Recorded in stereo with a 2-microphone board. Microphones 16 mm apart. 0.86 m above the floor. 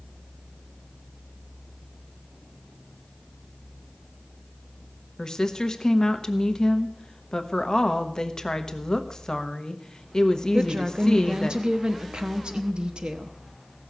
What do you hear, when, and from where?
5.2 s a woman speaking: 35° left (ahead or behind), 1.1 m
10.5 s a woman speaking: 60° right (ahead or behind), 1.0 m